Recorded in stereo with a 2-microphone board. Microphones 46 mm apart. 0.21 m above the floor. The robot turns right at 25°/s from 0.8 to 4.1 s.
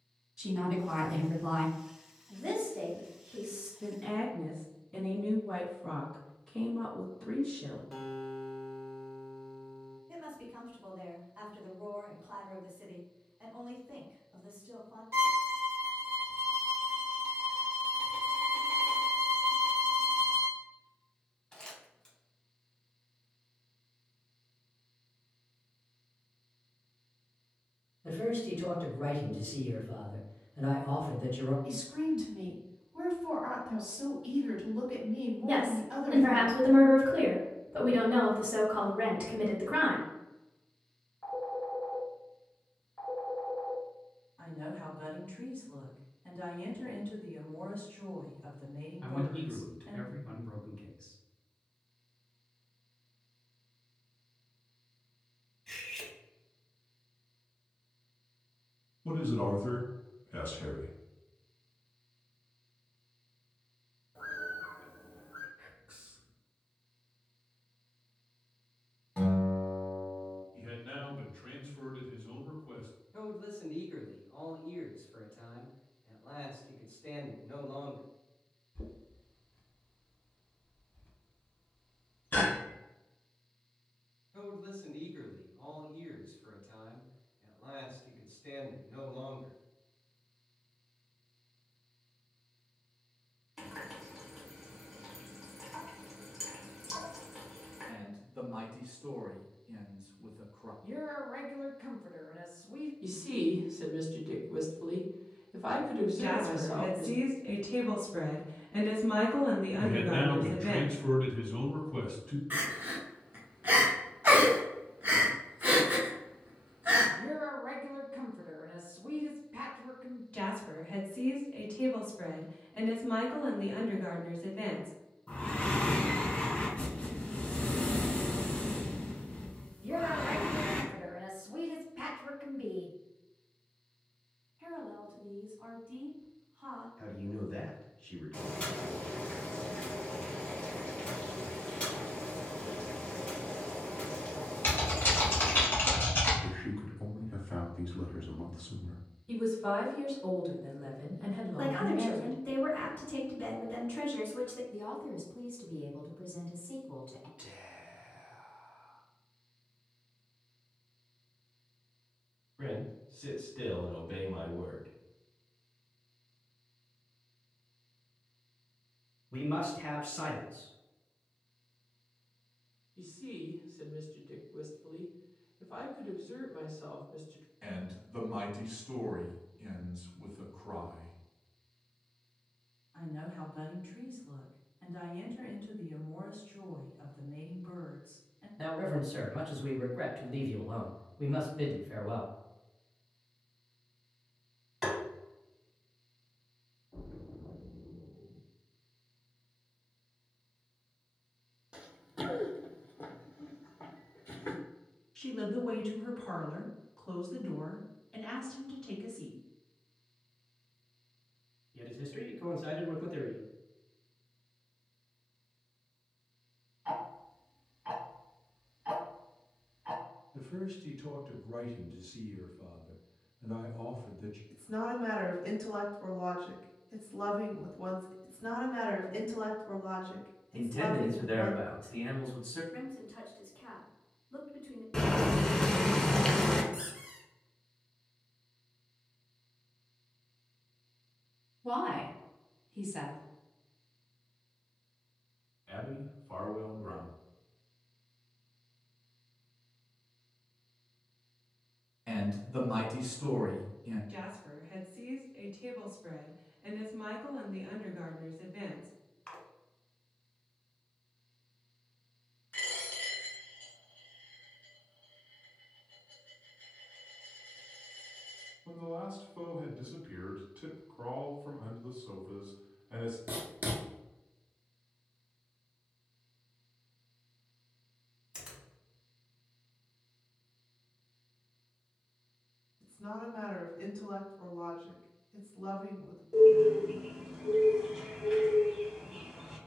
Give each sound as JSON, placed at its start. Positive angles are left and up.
{"t": 0.4, "sound": "a woman speaking", "side_deg": -10, "distance_m": 1.3}
{"t": 2.3, "sound": "a woman speaking", "side_deg": -20, "distance_m": 1.4}
{"t": 3.8, "sound": "a woman speaking", "side_deg": 20, "distance_m": 1.7}
{"t": 7.9, "sound": "a guitar", "side_deg": 0, "distance_m": 0.9}
{"t": 10.1, "sound": "a woman speaking", "side_deg": -40, "distance_m": 1.4}
{"t": 15.1, "sound": "a violin", "side_deg": -60, "distance_m": 0.6}
{"t": 21.5, "sound": "crumpling", "side_deg": 20, "distance_m": 0.9}
{"t": 28.0, "sound": "a man speaking", "side_deg": 45, "distance_m": 1.6}
{"t": 31.6, "sound": "a woman speaking", "side_deg": -15, "distance_m": 1.8}
{"t": 35.5, "sound": "a woman speaking", "side_deg": -25, "distance_m": 1.4}
{"t": 41.2, "sound": "a phone ringing", "side_deg": 60, "distance_m": 1.4}
{"t": 44.4, "sound": "a woman speaking", "side_deg": 45, "distance_m": 1.9}
{"t": 49.0, "sound": "a man speaking", "side_deg": 25, "distance_m": 1.2}
{"t": 55.7, "sound": "cutlery clinking", "side_deg": 5, "distance_m": 0.6}
{"t": 59.0, "sound": "a man speaking", "side_deg": 50, "distance_m": 1.9}
{"t": 64.2, "sound": "a bird", "side_deg": 45, "distance_m": 0.7}
{"t": 65.6, "sound": "whispering", "side_deg": -35, "distance_m": 1.1}
{"t": 69.2, "sound": "a guitar", "side_deg": 30, "distance_m": 1.8}
{"t": 70.5, "sound": "a man speaking", "side_deg": 30, "distance_m": 1.8}
{"t": 73.1, "sound": "a man speaking", "side_deg": 30, "distance_m": 1.8}
{"t": 78.8, "sound": "knocking", "side_deg": 45, "distance_m": 1.3}
{"t": 84.3, "sound": "a man speaking", "side_deg": 40, "distance_m": 1.9}
{"t": 93.6, "sound": "a running tap", "side_deg": -5, "distance_m": 1.2}
{"t": 97.9, "sound": "a man speaking", "side_deg": -25, "distance_m": 1.1}
{"t": 100.8, "sound": "a woman speaking", "side_deg": 15, "distance_m": 1.1}
{"t": 103.0, "sound": "a woman speaking", "side_deg": -10, "distance_m": 0.9}
{"t": 106.2, "sound": "a woman speaking", "side_deg": 25, "distance_m": 1.2}
{"t": 109.8, "sound": "a man speaking", "side_deg": 15, "distance_m": 1.8}
{"t": 112.5, "sound": "crying", "side_deg": -45, "distance_m": 0.9}
{"t": 117.2, "sound": "a woman speaking", "side_deg": -45, "distance_m": 1.3}
{"t": 120.3, "sound": "a woman speaking", "side_deg": 30, "distance_m": 1.1}
{"t": 125.3, "sound": "breathing", "side_deg": 35, "distance_m": 0.6}
{"t": 129.8, "sound": "a woman speaking", "side_deg": -10, "distance_m": 1.4}
{"t": 134.6, "sound": "a woman speaking", "side_deg": -40, "distance_m": 1.5}
{"t": 137.0, "sound": "a man speaking", "side_deg": 25, "distance_m": 1.6}
{"t": 138.3, "sound": "boiling", "side_deg": 30, "distance_m": 1.5}
{"t": 144.6, "sound": "typing on a keyboard", "side_deg": 50, "distance_m": 1.1}
{"t": 146.4, "sound": "a man speaking", "side_deg": 20, "distance_m": 1.1}
{"t": 149.3, "sound": "a woman speaking", "side_deg": 5, "distance_m": 1.0}
{"t": 151.6, "sound": "a woman speaking", "side_deg": 50, "distance_m": 1.8}
{"t": 154.7, "sound": "a woman speaking", "side_deg": 40, "distance_m": 2.0}
{"t": 157.4, "sound": "whispering", "side_deg": -30, "distance_m": 1.6}
{"t": 162.6, "sound": "a man speaking", "side_deg": 25, "distance_m": 1.8}
{"t": 169.3, "sound": "a man speaking", "side_deg": 50, "distance_m": 1.9}
{"t": 173.0, "sound": "a woman speaking", "side_deg": 20, "distance_m": 1.2}
{"t": 177.6, "sound": "a man speaking", "side_deg": -10, "distance_m": 1.2}
{"t": 182.9, "sound": "a woman speaking", "side_deg": 50, "distance_m": 1.9}
{"t": 188.6, "sound": "a man speaking", "side_deg": -5, "distance_m": 1.2}
{"t": 194.8, "sound": "tapping", "side_deg": 0, "distance_m": 1.5}
{"t": 196.9, "sound": "a splash", "side_deg": 30, "distance_m": 1.8}
{"t": 201.7, "sound": "running footsteps", "side_deg": -25, "distance_m": 0.6}
{"t": 205.2, "sound": "a woman speaking", "side_deg": 10, "distance_m": 1.1}
{"t": 211.7, "sound": "a man speaking", "side_deg": 20, "distance_m": 1.8}
{"t": 216.8, "sound": "ticking", "side_deg": -35, "distance_m": 1.7}
{"t": 220.3, "sound": "a man speaking", "side_deg": 0, "distance_m": 1.0}
{"t": 224.5, "sound": "a woman speaking", "side_deg": 15, "distance_m": 1.1}
{"t": 228.2, "sound": "a woman speaking", "side_deg": 30, "distance_m": 1.3}
{"t": 230.5, "sound": "a man speaking", "side_deg": 30, "distance_m": 1.1}
{"t": 232.7, "sound": "a woman speaking", "side_deg": 45, "distance_m": 1.9}
{"t": 234.9, "sound": "boiling", "side_deg": 15, "distance_m": 0.5}
{"t": 236.7, "sound": "a squeak", "side_deg": -30, "distance_m": 1.1}
{"t": 241.6, "sound": "a woman speaking", "side_deg": -5, "distance_m": 1.1}
{"t": 245.7, "sound": "a man speaking", "side_deg": 50, "distance_m": 1.9}
{"t": 252.1, "sound": "a man speaking", "side_deg": -10, "distance_m": 1.0}
{"t": 254.1, "sound": "a woman speaking", "side_deg": -35, "distance_m": 1.7}
{"t": 259.3, "sound": "a splash", "side_deg": 25, "distance_m": 0.8}
{"t": 262.5, "sound": "a dropped coin", "side_deg": 45, "distance_m": 0.9}
{"t": 268.6, "sound": "a man speaking", "side_deg": -40, "distance_m": 1.4}
{"t": 273.3, "sound": "writing", "side_deg": -45, "distance_m": 0.8}
{"t": 278.3, "sound": "a finger snap", "side_deg": -20, "distance_m": 1.2}
{"t": 282.8, "sound": "a woman speaking", "side_deg": 30, "distance_m": 1.5}
{"t": 286.3, "sound": "a bird", "side_deg": -10, "distance_m": 0.7}